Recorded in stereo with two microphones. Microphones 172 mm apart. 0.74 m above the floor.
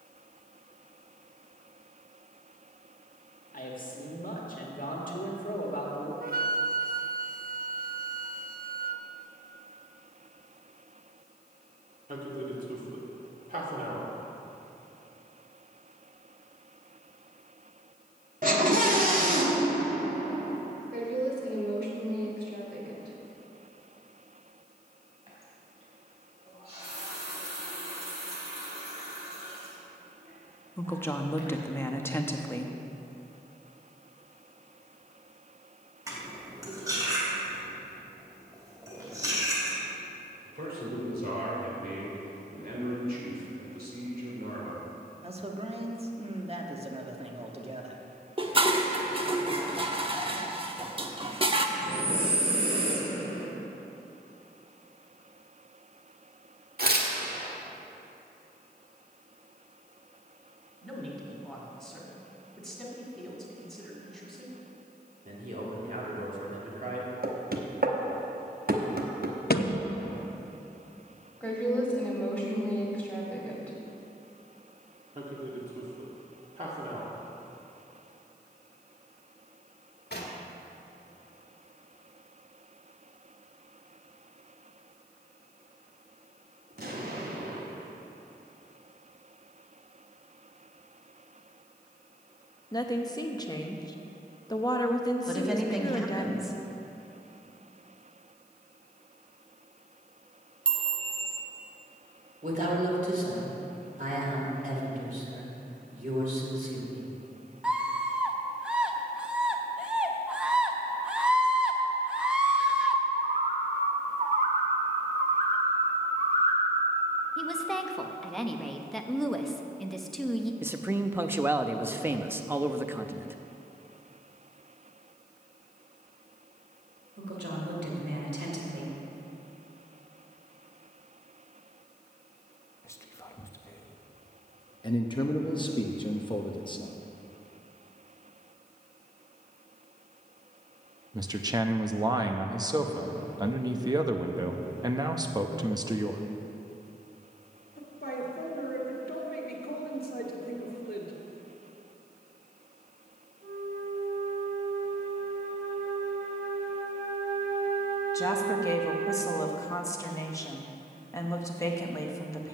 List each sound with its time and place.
3.5 s a man speaking: 55° left (ahead or behind), 1.7 m
6.2 s a flute: 60° right (ahead or behind), 0.6 m
12.1 s a man speaking: 55° right (ahead or behind), 2 m
18.4 s a scream: 55° right (ahead or behind), 2 m
20.9 s a woman speaking: 70° right (ahead or behind), 3 m
25.3 s a running tap: 35° right (ahead or behind), 3.5 m
30.8 s a woman speaking: 15° left (ahead or behind), 0.7 m
36.1 s cutlery clinking: 20° right (ahead or behind), 2.5 m
40.5 s a man speaking: 60° right (ahead or behind), 2.5 m
45.2 s a man speaking: 35° right (ahead or behind), 1.1 m
48.4 s dishes clattering: 30° right (ahead or behind), 0.8 m
51.8 s breathing: 35° right (ahead or behind), 2.5 m
56.8 s tearing paper: 65° right (ahead or behind), 1.5 m
60.8 s a man speaking: 5° right (ahead or behind), 2 m
65.2 s a man speaking: 50° right (ahead or behind), 2 m
67.2 s knocking: 60° right (ahead or behind), 0.9 m
69.5 s a thud: 65° left (ahead or behind), 0.6 m
71.4 s a woman speaking: centre (ahead or behind), 1.9 m
75.2 s a man speaking: 40° right (ahead or behind), 1.2 m
80.1 s knocking: 75° left (ahead or behind), 1.6 m
86.7 s an explosion: 65° right (ahead or behind), 1.3 m
92.7 s a woman speaking: 20° left (ahead or behind), 0.7 m
95.3 s a woman speaking: centre (ahead or behind), 1.3 m
100.7 s a chime: 30° right (ahead or behind), 2.5 m
102.4 s a man speaking: 50° right (ahead or behind), 2.5 m
107.6 s a scream: 5° right (ahead or behind), 0.9 m
113.2 s a bird: 50° right (ahead or behind), 1.2 m
117.4 s a woman speaking: centre (ahead or behind), 0.7 m
120.6 s a man speaking: 15° right (ahead or behind), 0.5 m
127.2 s a woman speaking: 75° right (ahead or behind), 2.5 m
132.8 s whispering: 15° left (ahead or behind), 0.6 m
134.8 s a man speaking: 25° left (ahead or behind), 0.6 m
141.1 s a man speaking: 25° right (ahead or behind), 0.6 m
147.8 s a woman speaking: 65° left (ahead or behind), 1.5 m
153.4 s a flute: 70° right (ahead or behind), 4 m
158.1 s a woman speaking: 15° left (ahead or behind), 0.9 m